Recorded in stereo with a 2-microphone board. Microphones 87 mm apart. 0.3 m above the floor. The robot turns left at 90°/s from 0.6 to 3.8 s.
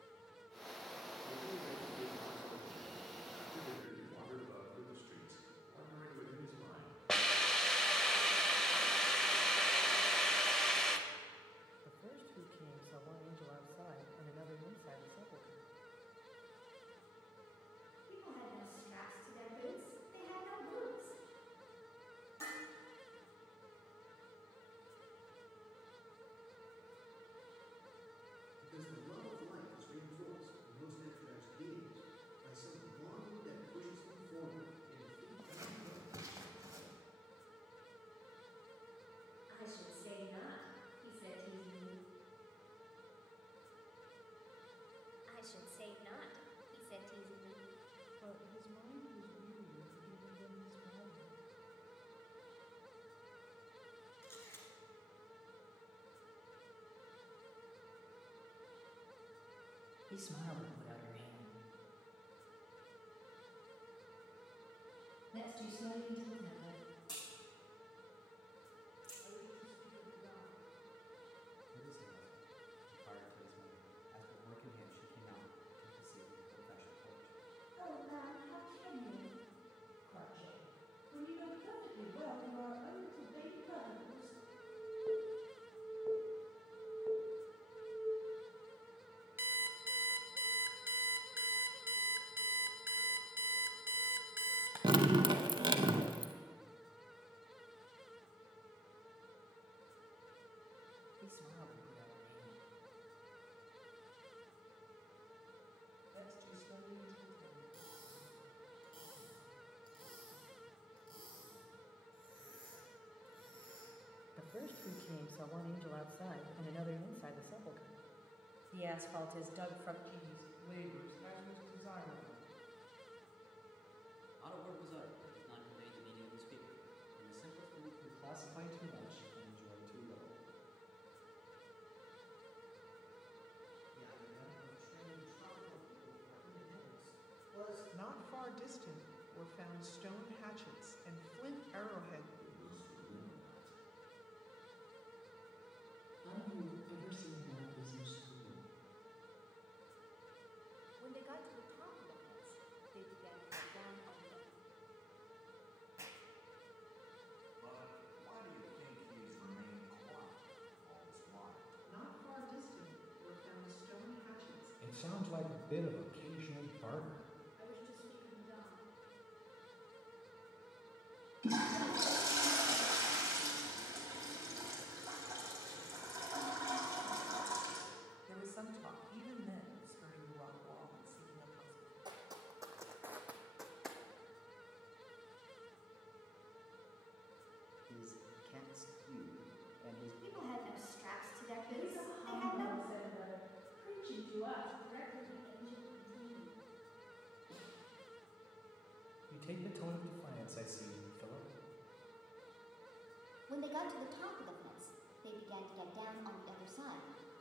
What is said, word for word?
Because the love of life is reinforced in most introduced beings by some longing that pushes them forward in feet. I should say not, he said teasingly. I should say not, he said teasingly. But his mind was weirder even than his body. He smiled and put out her hand. Let's do slowly into the temple. What is it? The fireplace mother. As the working hand, she came out to see the professional coach. Oh, God, how can you? cried Jane. When you know perfectly well you are a little baby girls. He smiled and put out her hand. Let's do slowly into the temple. The first who came saw one angel outside and another inside the sepulchre. The asphalt is dug from keys, waivers, as was desirable. Out of work was uttered, but did not convey the meaning of the speaker. And the simple food we classify too much and enjoy too little. Was not far distant were found stone hatchets and flint arrowhead. None of you have ever seen that business school. When they got to the top of the house, they began to go down on them. But why do you think he's remained quiet all this while? Not far distant were found stone hatchets. It sounds like a bit of occasional barter. There was some talk, even then, skirting the rock wall and seeking a house. His cat's feud and his people had no straps to their boots. They had no preaching to us directly from the angel continued. You take the tone of defiance, I see, Philip. When they got to the top of the fence, they began to get down on the other side.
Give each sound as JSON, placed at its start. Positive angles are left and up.
{"t": 1.2, "sound": "a man speaking", "azimuth_deg": -155, "distance_m": 3.0}
{"t": 7.1, "sound": "a hiss", "side_deg": 5, "distance_m": 0.8}
{"t": 11.8, "sound": "a man speaking", "side_deg": -20, "distance_m": 0.9}
{"t": 18.1, "sound": "a woman speaking", "side_deg": 25, "distance_m": 4.5}
{"t": 22.4, "sound": "dishes clattering", "side_deg": 35, "distance_m": 5.5}
{"t": 28.6, "sound": "a man speaking", "side_deg": -5, "distance_m": 4.5}
{"t": 35.4, "sound": "scissors", "side_deg": -40, "distance_m": 1.6}
{"t": 39.5, "sound": "a woman speaking", "side_deg": 35, "distance_m": 4.0}
{"t": 45.3, "sound": "a woman speaking", "side_deg": 5, "distance_m": 1.1}
{"t": 48.2, "sound": "a woman speaking", "side_deg": 0, "distance_m": 1.0}
{"t": 54.2, "sound": "a camera shutter", "side_deg": 30, "distance_m": 1.8}
{"t": 60.1, "sound": "a man speaking", "side_deg": 0, "distance_m": 1.9}
{"t": 65.3, "sound": "a woman speaking", "side_deg": 70, "distance_m": 4.0}
{"t": 67.1, "sound": "a crack", "side_deg": 50, "distance_m": 5.5}
{"t": 69.2, "sound": "a woman speaking", "side_deg": 20, "distance_m": 1.6}
{"t": 71.7, "sound": "a man speaking", "side_deg": 30, "distance_m": 2.5}
{"t": 77.8, "sound": "a woman speaking", "side_deg": 45, "distance_m": 5.0}
{"t": 84.4, "sound": "an alarm", "side_deg": 5, "distance_m": 1.6}
{"t": 89.4, "sound": "an alarm clock", "side_deg": -25, "distance_m": 0.8}
{"t": 94.8, "sound": "dripping", "side_deg": -65, "distance_m": 0.6}
{"t": 101.2, "sound": "a man speaking", "side_deg": -25, "distance_m": 0.9}
{"t": 106.1, "sound": "a woman speaking", "side_deg": -35, "distance_m": 1.8}
{"t": 107.7, "sound": "cutlery clinking", "side_deg": 75, "distance_m": 3.5}
{"t": 114.4, "sound": "a man speaking", "side_deg": 15, "distance_m": 0.9}
{"t": 118.7, "sound": "a woman speaking", "side_deg": -25, "distance_m": 1.1}
{"t": 120.0, "sound": "a woman speaking", "side_deg": 20, "distance_m": 1.7}
{"t": 124.4, "sound": "a man speaking", "side_deg": 5, "distance_m": 2.0}
{"t": 128.0, "sound": "a man speaking", "side_deg": -10, "distance_m": 2.0}
{"t": 133.9, "sound": "a man speaking", "side_deg": 65, "distance_m": 4.5}
{"t": 137.9, "sound": "a woman speaking", "side_deg": 0, "distance_m": 1.0}
{"t": 142.4, "sound": "a man speaking", "side_deg": -60, "distance_m": 2.5}
{"t": 146.2, "sound": "a woman speaking", "side_deg": 60, "distance_m": 3.0}
{"t": 151.0, "sound": "a woman speaking", "side_deg": -25, "distance_m": 1.0}
{"t": 153.5, "sound": "an explosion", "side_deg": -35, "distance_m": 0.8}
{"t": 157.6, "sound": "a man speaking", "side_deg": -30, "distance_m": 2.5}
{"t": 161.9, "sound": "a woman speaking", "side_deg": -10, "distance_m": 4.0}
{"t": 164.8, "sound": "a man speaking", "side_deg": 15, "distance_m": 1.0}
{"t": 167.6, "sound": "a woman speaking", "side_deg": 5, "distance_m": 5.0}
{"t": 171.4, "sound": "a toilet flushing", "side_deg": -35, "distance_m": 2.0}
{"t": 178.3, "sound": "a woman speaking", "side_deg": -25, "distance_m": 1.5}
{"t": 182.1, "sound": "footsteps", "side_deg": -55, "distance_m": 1.3}
{"t": 187.9, "sound": "a man speaking", "side_deg": -10, "distance_m": 1.0}
{"t": 190.2, "sound": "a woman speaking", "side_deg": 0, "distance_m": 2.5}
{"t": 191.8, "sound": "a woman speaking", "side_deg": 25, "distance_m": 4.0}
{"t": 194.8, "sound": "a woman speaking", "side_deg": 40, "distance_m": 6.0}
{"t": 197.5, "sound": "a snare drum", "side_deg": 55, "distance_m": 5.0}
{"t": 199.3, "sound": "a man speaking", "side_deg": 25, "distance_m": 1.6}
{"t": 203.5, "sound": "a woman speaking", "side_deg": -55, "distance_m": 1.4}